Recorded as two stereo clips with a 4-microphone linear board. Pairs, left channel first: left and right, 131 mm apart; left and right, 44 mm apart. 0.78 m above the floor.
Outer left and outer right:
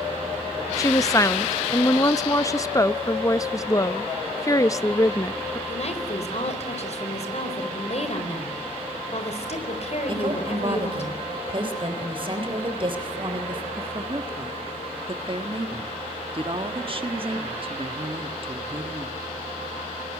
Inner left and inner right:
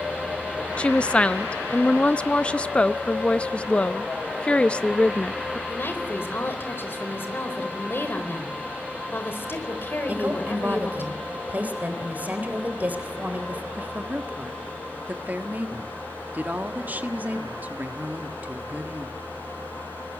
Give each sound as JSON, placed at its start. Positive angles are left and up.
{"t": 0.8, "sound": "a woman speaking", "side_deg": 25, "distance_m": 0.5}
{"t": 5.7, "sound": "a woman speaking", "side_deg": 55, "distance_m": 4.0}
{"t": 10.1, "sound": "a woman speaking", "side_deg": -40, "distance_m": 3.5}
{"t": 13.8, "sound": "a woman speaking", "side_deg": -40, "distance_m": 1.6}